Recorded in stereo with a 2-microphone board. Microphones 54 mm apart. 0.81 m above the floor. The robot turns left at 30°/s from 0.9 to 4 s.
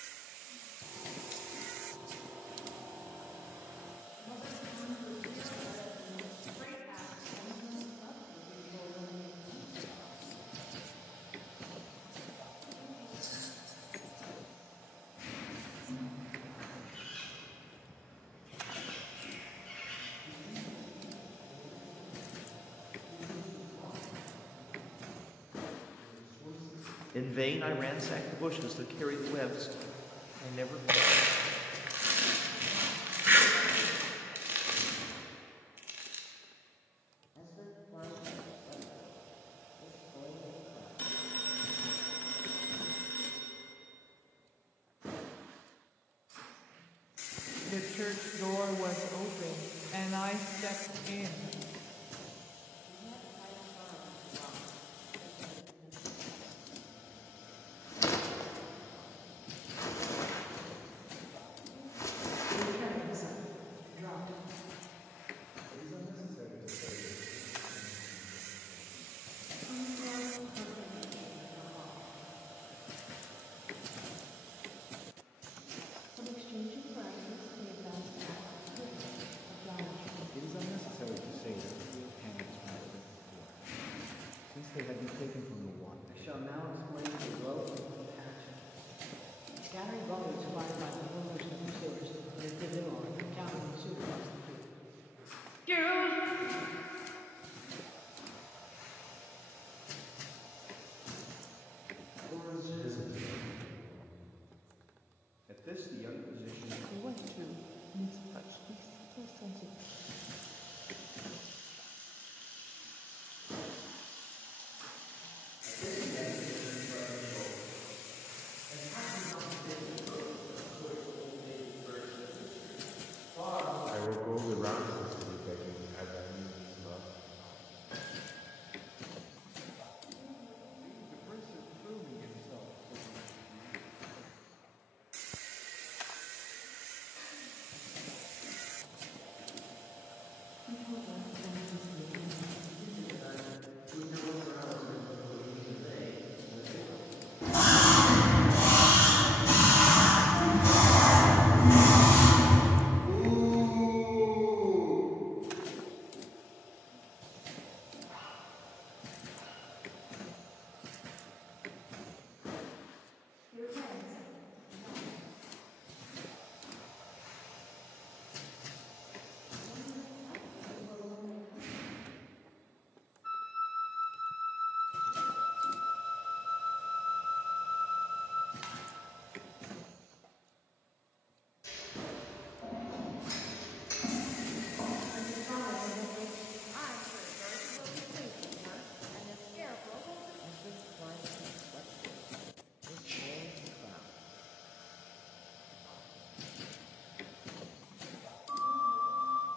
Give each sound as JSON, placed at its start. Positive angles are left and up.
{"t": 1.3, "sound": "scissors", "side_deg": -30, "distance_m": 0.9}
{"t": 4.2, "sound": "a woman speaking", "side_deg": 60, "distance_m": 2.0}
{"t": 7.3, "sound": "a woman speaking", "side_deg": 40, "distance_m": 1.7}
{"t": 13.2, "sound": "a bell", "side_deg": -65, "distance_m": 0.5}
{"t": 15.9, "sound": "a bird", "side_deg": 15, "distance_m": 1.0}
{"t": 20.2, "sound": "a man speaking", "side_deg": 35, "distance_m": 3.5}
{"t": 27.1, "sound": "a man speaking", "side_deg": 15, "distance_m": 0.6}
{"t": 30.9, "sound": "crushing", "side_deg": -40, "distance_m": 0.7}
{"t": 37.4, "sound": "a man speaking", "side_deg": 65, "distance_m": 1.2}
{"t": 41.0, "sound": "a phone ringing", "side_deg": 30, "distance_m": 0.7}
{"t": 47.7, "sound": "a woman speaking", "side_deg": 10, "distance_m": 0.6}
{"t": 52.9, "sound": "a woman speaking", "side_deg": 25, "distance_m": 1.2}
{"t": 56.0, "sound": "a whoosh", "side_deg": 65, "distance_m": 0.5}
{"t": 62.5, "sound": "a woman speaking", "side_deg": -80, "distance_m": 2.0}
{"t": 65.7, "sound": "a man speaking", "side_deg": 15, "distance_m": 3.0}
{"t": 69.7, "sound": "a woman speaking", "side_deg": -60, "distance_m": 1.3}
{"t": 76.2, "sound": "a woman speaking", "side_deg": -20, "distance_m": 1.1}
{"t": 80.3, "sound": "a man speaking", "side_deg": 20, "distance_m": 0.6}
{"t": 86.1, "sound": "a man speaking", "side_deg": -35, "distance_m": 1.2}
{"t": 89.6, "sound": "a man speaking", "side_deg": -25, "distance_m": 1.0}
{"t": 95.7, "sound": "singing", "side_deg": 30, "distance_m": 0.6}
{"t": 102.3, "sound": "a man speaking", "side_deg": -65, "distance_m": 1.6}
{"t": 105.5, "sound": "a man speaking", "side_deg": -40, "distance_m": 0.9}
{"t": 106.9, "sound": "a woman speaking", "side_deg": -55, "distance_m": 0.5}
{"t": 109.8, "sound": "a running tap", "side_deg": 30, "distance_m": 1.3}
{"t": 115.7, "sound": "a man speaking", "side_deg": 25, "distance_m": 2.5}
{"t": 118.7, "sound": "a man speaking", "side_deg": 65, "distance_m": 3.0}
{"t": 123.9, "sound": "a man speaking", "side_deg": -20, "distance_m": 0.6}
{"t": 127.9, "sound": "a piano", "side_deg": 65, "distance_m": 0.9}
{"t": 130.8, "sound": "a man speaking", "side_deg": 20, "distance_m": 0.8}
{"t": 137.2, "sound": "dishes clattering", "side_deg": 55, "distance_m": 3.0}
{"t": 140.7, "sound": "a woman speaking", "side_deg": -10, "distance_m": 1.7}
{"t": 142.7, "sound": "a man speaking", "side_deg": 70, "distance_m": 2.5}
{"t": 147.4, "sound": "a scream", "side_deg": 60, "distance_m": 2.5}
{"t": 153.0, "sound": "a shout", "side_deg": -45, "distance_m": 1.3}
{"t": 158.0, "sound": "a zipper", "side_deg": -65, "distance_m": 2.0}
{"t": 163.5, "sound": "a woman speaking", "side_deg": -40, "distance_m": 1.6}
{"t": 169.6, "sound": "a woman speaking", "side_deg": 20, "distance_m": 1.8}
{"t": 173.2, "sound": "a flute", "side_deg": 5, "distance_m": 0.5}
{"t": 178.6, "sound": "a ringtone", "side_deg": -20, "distance_m": 1.2}
{"t": 181.6, "sound": "scissors", "side_deg": 80, "distance_m": 2.5}
{"t": 185.1, "sound": "a woman speaking", "side_deg": -30, "distance_m": 2.0}
{"t": 186.7, "sound": "a woman speaking", "side_deg": 10, "distance_m": 0.7}
{"t": 190.4, "sound": "a man speaking", "side_deg": -10, "distance_m": 0.5}
{"t": 193.0, "sound": "whispering", "side_deg": -5, "distance_m": 2.0}
{"t": 198.5, "sound": "a flute", "side_deg": -40, "distance_m": 0.8}